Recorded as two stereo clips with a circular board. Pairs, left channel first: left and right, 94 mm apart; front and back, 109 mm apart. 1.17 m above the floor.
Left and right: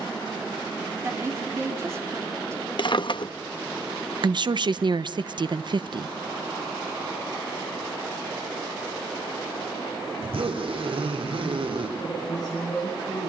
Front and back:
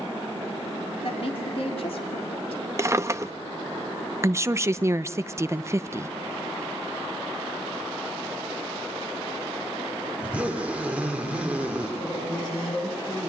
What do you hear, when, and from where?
1.0 s a woman speaking: 30° right, 3.5 m
2.8 s a drawer: 115° left, 0.8 m
4.2 s a woman speaking: 120° right, 0.8 m
10.2 s a zipper: 100° right, 3.5 m
12.0 s a woman speaking: 30° left, 8 m